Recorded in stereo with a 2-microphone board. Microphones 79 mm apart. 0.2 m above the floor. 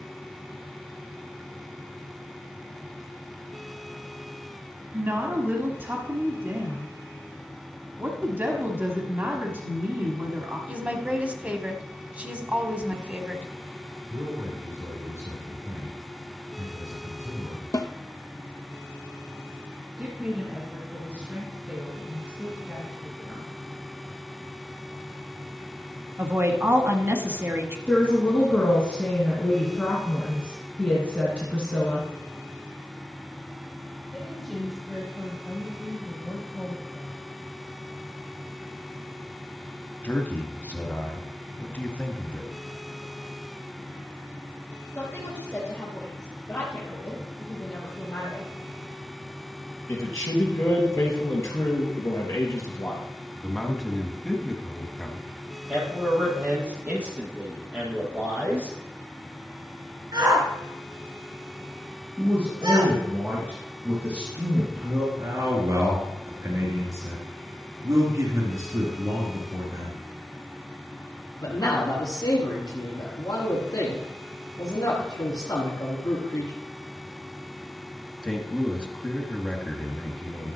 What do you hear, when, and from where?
4.9 s a woman speaking: 30° right (ahead or behind), 1.2 m
10.7 s a woman speaking: 15° right (ahead or behind), 1.0 m
14.1 s a man speaking: 40° right (ahead or behind), 2 m
17.7 s a snare drum: 55° left (ahead or behind), 0.8 m
20.0 s a woman speaking: 15° right (ahead or behind), 2.5 m
26.2 s a woman speaking: 30° right (ahead or behind), 1.3 m
27.9 s a woman speaking: 15° left (ahead or behind), 1.9 m
34.1 s a woman speaking: 10° left (ahead or behind), 6 m
40.0 s a man speaking: 25° left (ahead or behind), 1.0 m
45.0 s a woman speaking: 25° left (ahead or behind), 4 m
49.9 s a man speaking: 45° left (ahead or behind), 3 m
53.4 s a man speaking: 10° left (ahead or behind), 1.2 m
55.7 s a man speaking: 15° right (ahead or behind), 5.5 m
60.1 s a shout: 60° right (ahead or behind), 2.5 m
62.2 s a man speaking: 20° right (ahead or behind), 3 m
65.2 s a man speaking: 40° right (ahead or behind), 2.5 m
71.4 s a man speaking: 50° left (ahead or behind), 2 m
78.2 s a man speaking: 15° left (ahead or behind), 1.2 m